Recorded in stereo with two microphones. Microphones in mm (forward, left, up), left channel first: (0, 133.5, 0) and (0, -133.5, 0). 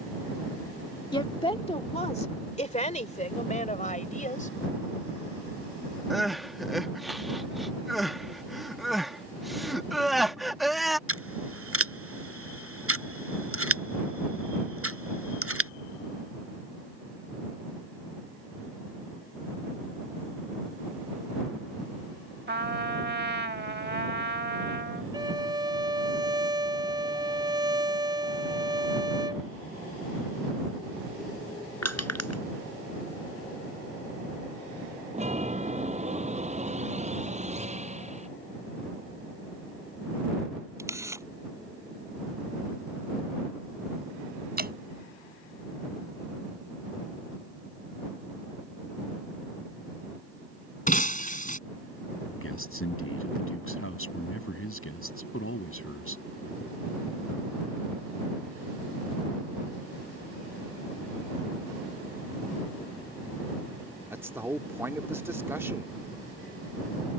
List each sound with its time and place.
1.1 s a woman speaking: 15° left (ahead or behind); by 4.5 s 30° left (ahead or behind)
6.1 s crying: centre (ahead or behind)
11.1 s scissors: 55° right (ahead or behind)
22.5 s a trumpet: 40° right (ahead or behind)
25.1 s a violin: 15° right (ahead or behind)
31.8 s crushing: 70° left (ahead or behind)
35.1 s a chime: 25° right (ahead or behind)
40.8 s a camera shutter: 10° right (ahead or behind)
44.6 s dripping: 35° right (ahead or behind)
50.9 s breaking glass: 30° left (ahead or behind)
52.3 s a man speaking: 55° left (ahead or behind)
64.1 s a man speaking: 10° right (ahead or behind)